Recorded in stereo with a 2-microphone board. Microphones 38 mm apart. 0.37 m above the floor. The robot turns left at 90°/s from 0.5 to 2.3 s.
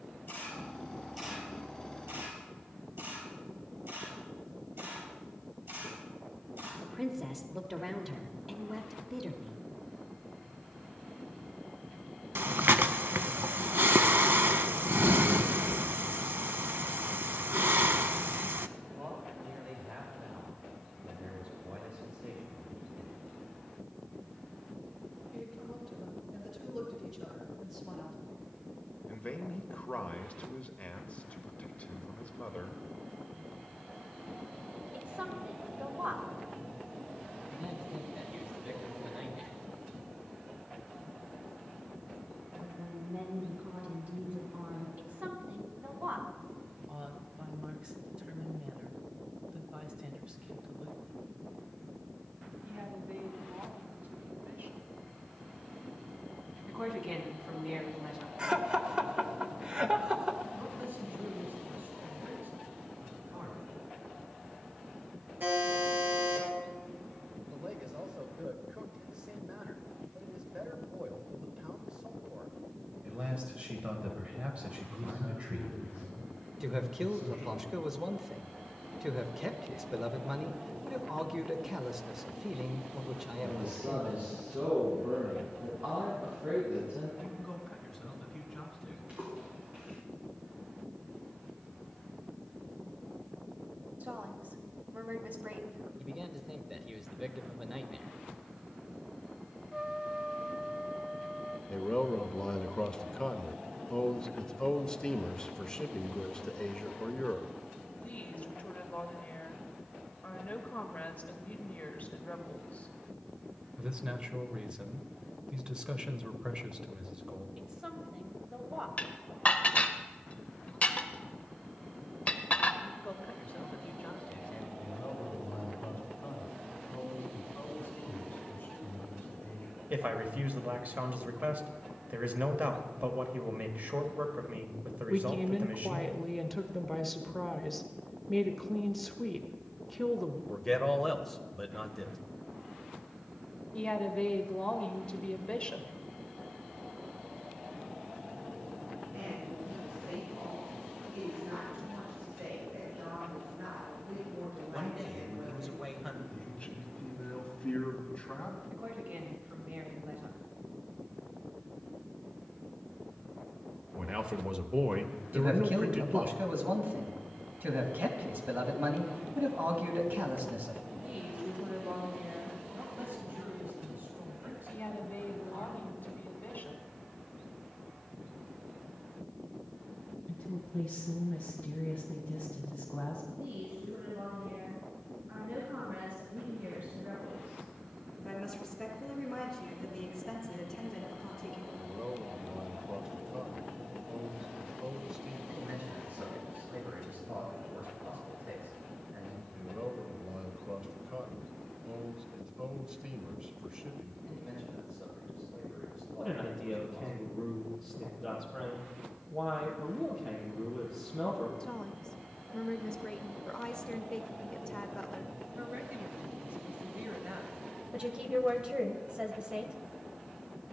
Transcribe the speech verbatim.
The princess looked around her and wept bitterly. Well, at nearly half an hour, dinner was quite a sensation in those days. He had come up to them, and the two looked at each other and smiled. In vain he cries to his aunts to protect him from his mother. It's something with the lock. I think that he was the victim of a nightmare. But when men be caught in deeds of harm, it's something with the lock. Awed by Mark's determined manner, the bystanders came to look at him. He had obeyed them all to the wish. The court began from there with my talk. What lesson drew his first conversion? Harm. The leg is also good, cooked in the same manner, but it is better boiled with a pound of salt pork. At last, she thought that perhaps if she climbed a tree. To have killed Lapashka was one thing. To have kept his beloved money would have argued a callousness of feeling of which I am. The sun is so burning that I'm afraid that ten... You can go cut yourself a few chopsticks. Stallings, murmured Miss Brayton. He began to think that he was the victim of a nightmare. A railroad line across the continent owns its own steamers for shipping goods to Asia or Europe. These, retorted Laudonnière, are no comrades of mutineers and rebels. For this natural reason, these discussions were precious to Missus Gold. It's something with the lock. You can go cut yourself a few chopsticks and... A railroad line across the continent owns its own steamers for shipping goods to Asia. If I refuse the Black Scoundrel's request, there is no doubt but what he will make short work of me with the result that the machine... We came in quietly and took them by surprise, made a clean sweep, killed them. Forget all else, but not this. He had a vague longing to be a bishop. And he was Saint Paul. It is not too much to say that John was not a whit more delighted. One day when he was away hunting, the chief female fear of the trap. The court again from Mary Letta. When Alfred was a boy, there were no printed books. To have killed Lapashka was one thing. To have kept his beloved money would have argued a callousness of... These, retorted Laudonnière. What lesson drew his stone bricks? He had a vague longing to be a bishop. Until a place so mysteriously distant as Glasgow. These, retorted Laudonnière, are no comrades of mutineers and rebels. But I must respectfully remind you that the expenses attendant upon taking... A railroad line across the continent owns its own steam... Any mention of the subject of slavery was thought the worst possible fix, and... A railroad line across the continent owns its own steamers for shipping... Any mention of the subject of slavery was thought... What an idea of a kangaroo, sniffed Dot's friend. Why, a real kangaroo would have smelled for... Stallings, murmured Miss Brayton, her eyes staring vacantly at Tad Butler. Her reckoning of duties was severe enough. But you keep your word true, says the saint.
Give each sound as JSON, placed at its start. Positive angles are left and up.
{"t": 0.3, "sound": "a camera shutter", "side_deg": 65, "distance_m": 5.0}
{"t": 6.8, "sound": "a woman speaking", "side_deg": -10, "distance_m": 0.9}
{"t": 12.3, "sound": "breathing", "side_deg": -70, "distance_m": 0.5}
{"t": 18.8, "sound": "a man speaking", "side_deg": -40, "distance_m": 1.8}
{"t": 25.3, "sound": "a woman speaking", "side_deg": -10, "distance_m": 6.5}
{"t": 29.1, "sound": "a man speaking", "side_deg": 40, "distance_m": 1.0}
{"t": 34.9, "sound": "a woman speaking", "side_deg": -40, "distance_m": 1.9}
{"t": 37.4, "sound": "a man speaking", "side_deg": -35, "distance_m": 3.5}
{"t": 42.5, "sound": "a woman speaking", "side_deg": -45, "distance_m": 4.5}
{"t": 45.0, "sound": "a woman speaking", "side_deg": -50, "distance_m": 2.5}
{"t": 46.9, "sound": "a woman speaking", "side_deg": -25, "distance_m": 2.0}
{"t": 52.6, "sound": "a woman speaking", "side_deg": -60, "distance_m": 2.5}
{"t": 56.7, "sound": "a woman speaking", "side_deg": -20, "distance_m": 3.5}
{"t": 58.4, "sound": "laughter", "side_deg": -25, "distance_m": 0.9}
{"t": 60.5, "sound": "a man speaking", "side_deg": -70, "distance_m": 4.0}
{"t": 65.4, "sound": "a buzzer", "side_deg": -55, "distance_m": 4.0}
{"t": 67.5, "sound": "a man speaking", "side_deg": -25, "distance_m": 1.6}
{"t": 73.0, "sound": "a man speaking", "side_deg": -30, "distance_m": 1.5}
{"t": 74.9, "sound": "a man speaking", "side_deg": -75, "distance_m": 5.5}
{"t": 76.6, "sound": "a man speaking", "side_deg": -10, "distance_m": 0.9}
{"t": 83.4, "sound": "a man speaking", "side_deg": -40, "distance_m": 3.5}
{"t": 87.2, "sound": "a man speaking", "side_deg": 5, "distance_m": 3.5}
{"t": 89.1, "sound": "a splash", "side_deg": -40, "distance_m": 5.5}
{"t": 94.0, "sound": "a woman speaking", "side_deg": -50, "distance_m": 1.7}
{"t": 96.0, "sound": "a man speaking", "side_deg": -10, "distance_m": 0.8}
{"t": 99.7, "sound": "a trumpet", "side_deg": -20, "distance_m": 0.6}
{"t": 101.7, "sound": "a man speaking", "side_deg": 20, "distance_m": 0.8}
{"t": 108.0, "sound": "a woman speaking", "side_deg": 40, "distance_m": 1.6}
{"t": 113.8, "sound": "a man speaking", "side_deg": -25, "distance_m": 1.1}
{"t": 117.6, "sound": "a woman speaking", "side_deg": -20, "distance_m": 1.8}
{"t": 119.0, "sound": "dishes clattering", "side_deg": 40, "distance_m": 0.9}
{"t": 122.8, "sound": "a man speaking", "side_deg": 40, "distance_m": 1.0}
{"t": 124.8, "sound": "a man speaking", "side_deg": 55, "distance_m": 2.5}
{"t": 129.9, "sound": "a man speaking", "side_deg": -50, "distance_m": 1.3}
{"t": 135.1, "sound": "a woman speaking", "side_deg": 0, "distance_m": 1.1}
{"t": 140.5, "sound": "a man speaking", "side_deg": 10, "distance_m": 1.2}
{"t": 143.7, "sound": "a woman speaking", "side_deg": 30, "distance_m": 1.4}
{"t": 149.1, "sound": "a woman speaking", "side_deg": -65, "distance_m": 6.0}
{"t": 154.7, "sound": "a man speaking", "side_deg": -10, "distance_m": 2.0}
{"t": 156.3, "sound": "a man speaking", "side_deg": 30, "distance_m": 3.0}
{"t": 158.7, "sound": "a woman speaking", "side_deg": -50, "distance_m": 2.5}
{"t": 163.9, "sound": "a man speaking", "side_deg": -30, "distance_m": 1.0}
{"t": 165.3, "sound": "a man speaking", "side_deg": -60, "distance_m": 2.0}
{"t": 170.9, "sound": "a woman speaking", "side_deg": -50, "distance_m": 2.0}
{"t": 172.7, "sound": "a man speaking", "side_deg": -60, "distance_m": 2.0}
{"t": 174.7, "sound": "a woman speaking", "side_deg": 60, "distance_m": 2.0}
{"t": 180.3, "sound": "a woman speaking", "side_deg": 25, "distance_m": 2.0}
{"t": 183.3, "sound": "a woman speaking", "side_deg": -70, "distance_m": 4.0}
{"t": 188.2, "sound": "a woman speaking", "side_deg": 0, "distance_m": 5.5}
{"t": 191.8, "sound": "a man speaking", "side_deg": -20, "distance_m": 1.2}
{"t": 195.5, "sound": "a man speaking", "side_deg": -65, "distance_m": 6.0}
{"t": 199.5, "sound": "a man speaking", "side_deg": -20, "distance_m": 1.3}
{"t": 204.2, "sound": "a man speaking", "side_deg": -20, "distance_m": 7.0}
{"t": 206.2, "sound": "a man speaking", "side_deg": -10, "distance_m": 7.0}
{"t": 211.6, "sound": "a woman speaking", "side_deg": 20, "distance_m": 0.9}
{"t": 215.6, "sound": "a woman speaking", "side_deg": -50, "distance_m": 2.5}
{"t": 217.9, "sound": "a woman speaking", "side_deg": -25, "distance_m": 1.3}